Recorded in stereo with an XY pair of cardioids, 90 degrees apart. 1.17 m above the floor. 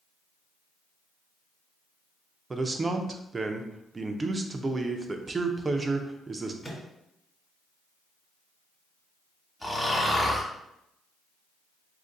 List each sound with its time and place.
2.5 s a man speaking: 30° right, 0.6 m
6.6 s a microwave: 10° left, 1.4 m
9.6 s snoring: 10° left, 1.2 m